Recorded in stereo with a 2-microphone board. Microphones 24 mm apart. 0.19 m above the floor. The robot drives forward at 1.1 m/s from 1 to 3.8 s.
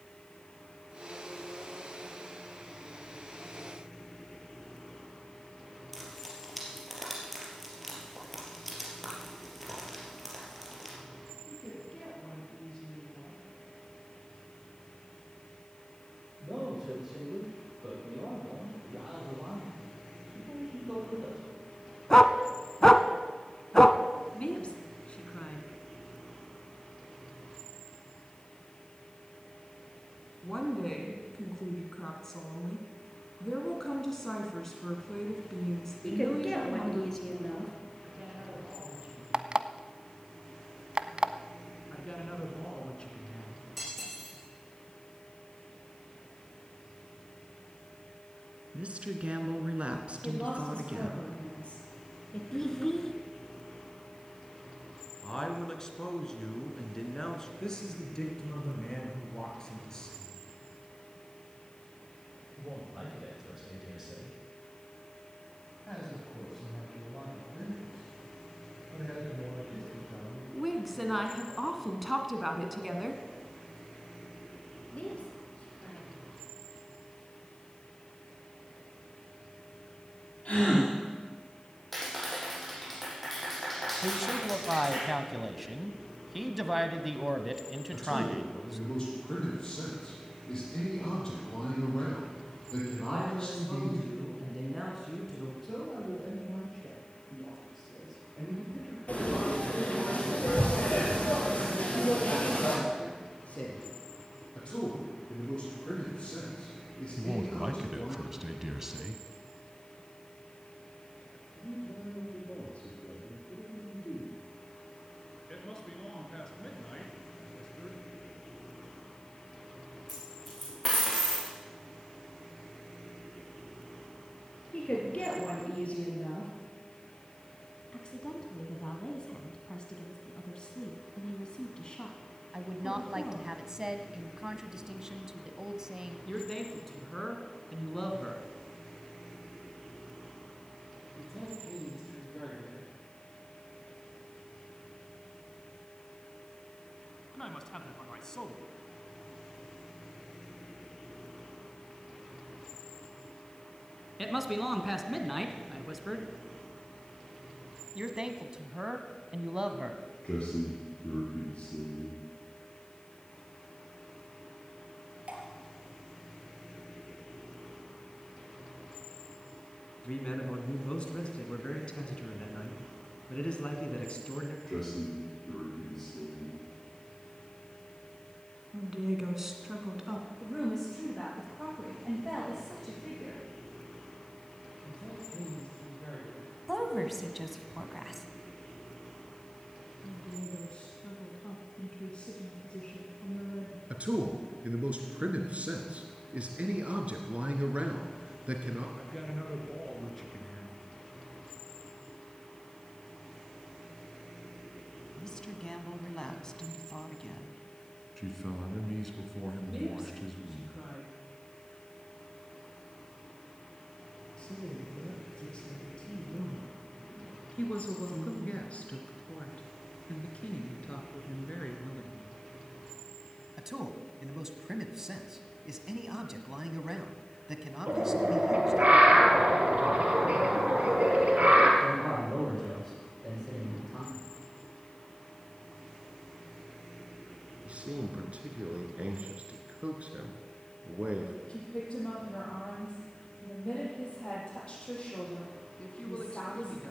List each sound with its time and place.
5.9 s frying: centre (ahead or behind), 3.5 m
11.5 s a woman speaking: 30° left (ahead or behind), 7.5 m
16.4 s a man speaking: 10° right (ahead or behind), 7 m
22.1 s a dog barking: 25° left (ahead or behind), 0.8 m
24.3 s a woman speaking: 50° left (ahead or behind), 1.8 m
30.4 s a woman speaking: 15° left (ahead or behind), 2.0 m
36.0 s a woman speaking: 15° left (ahead or behind), 3.5 m
38.0 s a man speaking: 50° right (ahead or behind), 3 m
39.3 s an alarm clock: 40° right (ahead or behind), 0.5 m
41.9 s a man speaking: 40° left (ahead or behind), 2.5 m
43.8 s cutlery clinking: 5° right (ahead or behind), 8 m
48.7 s a woman speaking: 55° right (ahead or behind), 1.9 m
50.2 s a woman speaking: 55° left (ahead or behind), 4 m
52.5 s a child speaking: 25° left (ahead or behind), 1.5 m
55.2 s a man speaking: 25° left (ahead or behind), 2.0 m
57.6 s a man speaking: 30° left (ahead or behind), 3.5 m
62.6 s a man speaking: 10° right (ahead or behind), 8 m
65.9 s a man speaking: 15° left (ahead or behind), 9.5 m
70.5 s a woman speaking: centre (ahead or behind), 1.8 m
74.9 s a woman speaking: 60° left (ahead or behind), 4.5 m
80.5 s a gasp: 60° left (ahead or behind), 6 m
81.9 s a clap: 5° left (ahead or behind), 5 m
84.0 s a man speaking: 5° right (ahead or behind), 1.0 m
87.9 s a man speaking: 25° left (ahead or behind), 6.5 m
93.0 s a man speaking: centre (ahead or behind), 2.5 m
95.6 s a man speaking: centre (ahead or behind), 5.5 m
99.1 s frying: 75° left (ahead or behind), 3.5 m
101.8 s a man speaking: 65° left (ahead or behind), 4 m
104.5 s a man speaking: 35° left (ahead or behind), 7 m
107.2 s a man speaking: 15° right (ahead or behind), 1.1 m
111.6 s a man speaking: 70° left (ahead or behind), 4.5 m
115.5 s a man speaking: 25° left (ahead or behind), 3 m
120.1 s a dropped coin: 5° left (ahead or behind), 6.5 m
124.7 s a woman speaking: 60° left (ahead or behind), 3.5 m
127.9 s a woman speaking: 40° left (ahead or behind), 1.4 m
132.5 s a woman speaking: 25° right (ahead or behind), 1.1 m
136.3 s a man speaking: 10° left (ahead or behind), 2 m
141.2 s a man speaking: 10° left (ahead or behind), 6 m
147.3 s a man speaking: 20° left (ahead or behind), 1.3 m
154.2 s a man speaking: 5° right (ahead or behind), 1.6 m
157.9 s a man speaking: 30° right (ahead or behind), 1.1 m
160.2 s a man speaking: 45° left (ahead or behind), 3.5 m
165.3 s dripping: 60° right (ahead or behind), 3.5 m
170.0 s a man speaking: 50° left (ahead or behind), 2 m
174.7 s a man speaking: 15° left (ahead or behind), 8.5 m
178.7 s a woman speaking: 15° right (ahead or behind), 2.5 m
180.4 s a woman speaking: centre (ahead or behind), 8 m
184.8 s a man speaking: 45° left (ahead or behind), 6.5 m
186.7 s a woman speaking: centre (ahead or behind), 1.5 m
190.0 s a woman speaking: 45° left (ahead or behind), 1.7 m
193.9 s a man speaking: 65° right (ahead or behind), 2.5 m
199.0 s a man speaking: 10° left (ahead or behind), 2.5 m
205.2 s a woman speaking: 30° left (ahead or behind), 1.3 m
208.2 s a man speaking: 10° left (ahead or behind), 2 m
209.7 s a woman speaking: 10° right (ahead or behind), 5.5 m
214.4 s a man speaking: 45° left (ahead or behind), 4.5 m
217.6 s a woman speaking: 65° left (ahead or behind), 2.5 m
223.6 s a man speaking: 20° right (ahead or behind), 1.3 m
227.9 s a bird: 70° right (ahead or behind), 2.5 m
231.8 s a man speaking: 20° left (ahead or behind), 8.5 m
237.7 s a man speaking: 65° right (ahead or behind), 2.5 m
241.5 s a woman speaking: 40° left (ahead or behind), 6 m
245.8 s a man speaking: 55° left (ahead or behind), 2 m